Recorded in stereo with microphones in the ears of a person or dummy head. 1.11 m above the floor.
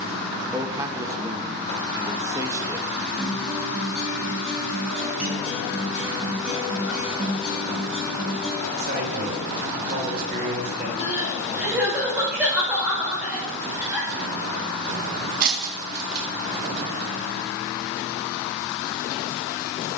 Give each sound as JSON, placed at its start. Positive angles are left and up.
{"t": 0.5, "sound": "a man speaking", "side_deg": -15, "distance_m": 0.8}
{"t": 3.2, "sound": "a guitar", "side_deg": -5, "distance_m": 5.0}
{"t": 8.8, "sound": "a man speaking", "side_deg": -45, "distance_m": 3.5}
{"t": 11.0, "sound": "crying", "side_deg": -10, "distance_m": 3.0}
{"t": 15.4, "sound": "breaking glass", "side_deg": -50, "distance_m": 1.1}